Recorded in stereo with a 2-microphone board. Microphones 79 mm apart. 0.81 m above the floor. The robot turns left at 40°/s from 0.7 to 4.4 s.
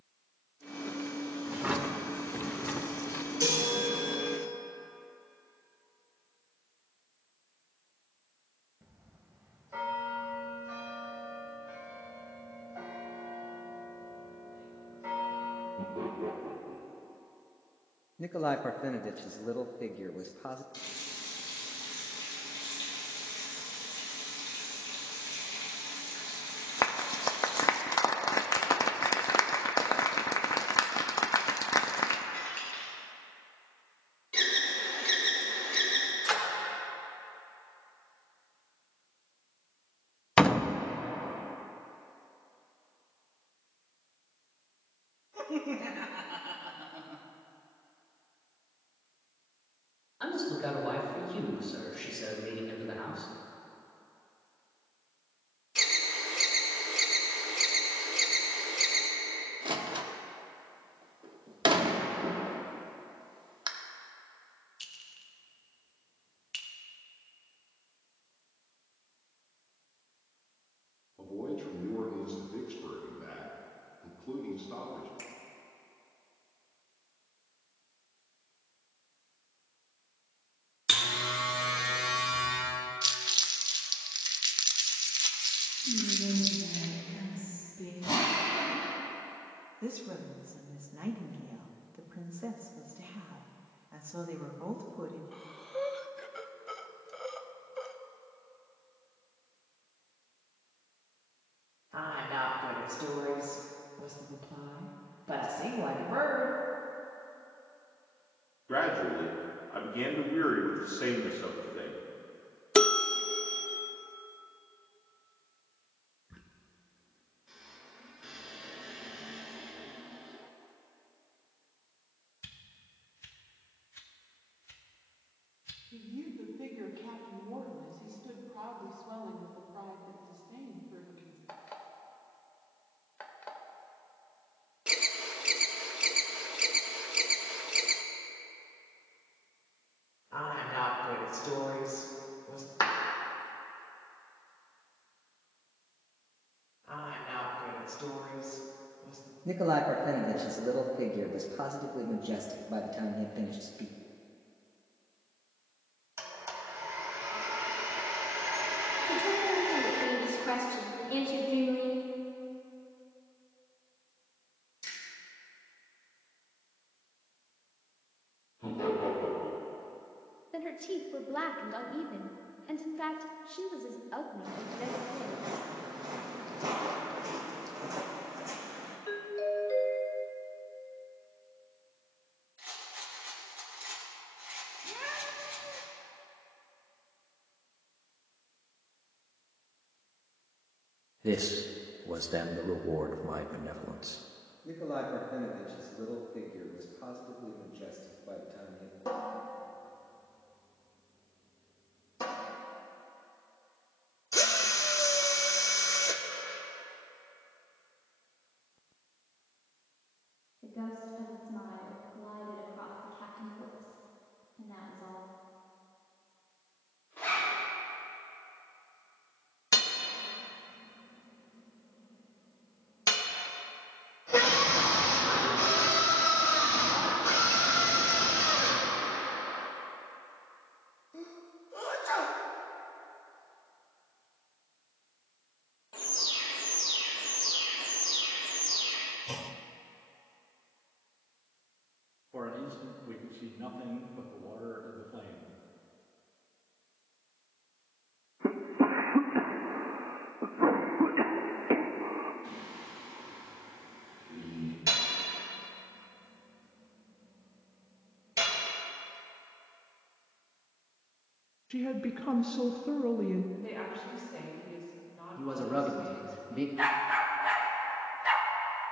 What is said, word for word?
Nikolai Parfenovich's little figure was positive. "I must look out a wife for you, sir," she said, leading him to the house. Voyage from New Orleans to Vicksburg and back, including stoppage. This rose of Miss Nightingale the Princess was to have, and so they were both put in. "I'm not good at stories," was the reply, "but I sing like a bird." Gradually, I began to weary with the sameness of the thing. He viewed the figure of Captain Wharton as he stood proudly swelling with the pride that disdain for him was. "I'm not good at stories," was. "I'm not good at stories," was the. Nikolai Parfenovich's little figure was positively majestic by the time he had finished speaking. "To take nothing but baby's question," he answered dreamily. Then her teeth were black and uneven, and in fact she was as ugly as very pale. This was then the reward of my benevolence. Nikolai Parfenovich's little figure was positively majestic by the time he had. The ghost of a smile glided across the captain's lips, and that was all. For an instant we could see nothing but the water of the flame. She had become so thoroughly in. They actually say he is not. He was a rugged man, big.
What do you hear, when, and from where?
1.5 s a drawer: 150° right, 1.0 m; by 3.3 s 135° left, 1.0 m
3.4 s a chime: 125° right, 3 m; by 4.3 s 160° right, 3 m
8.8 s a bell: 30° right (ahead or behind), 1.9 m
15.8 s laughter: 65° right (ahead or behind), 1.4 m
18.2 s a man speaking: 20° left (ahead or behind), 0.5 m
20.7 s a running tap: 65° left (ahead or behind), 2 m
26.8 s a clap: 45° left (ahead or behind), 0.5 m
32.3 s a dropped coin: 25° left (ahead or behind), 2 m
34.3 s an alarm: 20° left (ahead or behind), 4.5 m
36.3 s a splash: centre (ahead or behind), 1.3 m
40.4 s a door slam: 15° left (ahead or behind), 0.6 m
45.4 s laughter: 35° right (ahead or behind), 1.6 m
50.2 s a man speaking: 10° left (ahead or behind), 3 m
55.8 s an alarm: 5° right (ahead or behind), 4.5 m
59.6 s a door slam: 80° right, 0.8 m
64.8 s a clink: centre (ahead or behind), 1.1 m
71.2 s a man speaking: 15° left (ahead or behind), 1.8 m
75.2 s a finger snap: 70° right (ahead or behind), 2.0 m
80.9 s a buzzer: 5° right (ahead or behind), 3.5 m
83.0 s crumpling: 65° right (ahead or behind), 0.6 m
85.9 s whispering: 75° left (ahead or behind), 1.5 m
88.0 s a drill: 80° left, 4.5 m
89.8 s a woman speaking: 25° right (ahead or behind), 1.2 m
95.3 s breathing: 5° left (ahead or behind), 0.7 m
101.9 s a woman speaking: 65° right (ahead or behind), 1.4 m
108.7 s a man speaking: 35° left (ahead or behind), 2.0 m
112.8 s a bell: 15° left (ahead or behind), 0.7 m
116.3 s a squeak: 5° right (ahead or behind), 1.2 m
122.4 s a whoosh: 35° left (ahead or behind), 0.8 m
125.9 s a woman speaking: 70° right (ahead or behind), 2 m
131.5 s an alarm clock: 25° left (ahead or behind), 1.1 m
134.9 s an alarm: 10° right (ahead or behind), 0.6 m
140.3 s a woman speaking: 45° left (ahead or behind), 2 m
142.8 s a clap: 55° left (ahead or behind), 1.7 m
146.9 s a woman speaking: 10° left (ahead or behind), 4 m
149.4 s a man speaking: 50° right (ahead or behind), 0.9 m
156.2 s a blender: 35° right (ahead or behind), 1.7 m
159.1 s a woman speaking: 30° left (ahead or behind), 3 m
164.8 s chewing: 85° left, 2 m
168.6 s laughter: 50° left (ahead or behind), 4.5 m
170.5 s a woman speaking: 15° left (ahead or behind), 1.1 m
174.4 s footsteps: 60° right (ahead or behind), 1.8 m; by 179.0 s 45° right (ahead or behind), 2.5 m
179.1 s a doorbell: 45° left (ahead or behind), 1.1 m
182.6 s a rattle: 20° right (ahead or behind), 2.5 m
184.8 s a cat meowing: 15° right (ahead or behind), 1.0 m
191.2 s a man speaking: 45° right (ahead or behind), 0.7 m
194.6 s a man speaking: 15° left (ahead or behind), 1.5 m
199.1 s a cupboard door: 55° left (ahead or behind), 2.0 m
204.3 s a drill: 45° left (ahead or behind), 0.6 m
210.6 s a woman speaking: 65° left (ahead or behind), 1.8 m
217.2 s a zipper: 30° left (ahead or behind), 3 m
219.7 s hammering: 50° left (ahead or behind), 1.1 m
224.3 s a scream: 40° left (ahead or behind), 3.5 m
231.1 s a sneeze: 30° left (ahead or behind), 1.6 m
235.9 s an alarm: 80° left, 1.7 m
239.3 s a clunk: 5° right (ahead or behind), 0.5 m
242.3 s a man speaking: 35° right (ahead or behind), 1.9 m
248.4 s a cough: 55° right (ahead or behind), 0.5 m
252.4 s singing: 65° right (ahead or behind), 3 m
254.9 s hammering: 45° right (ahead or behind), 3.5 m
261.7 s a woman speaking: 10° left (ahead or behind), 0.6 m
263.5 s a woman speaking: 10° left (ahead or behind), 2.5 m
265.4 s a man speaking: 5° right (ahead or behind), 1.0 m
266.8 s a dog barking: 15° right (ahead or behind), 2.5 m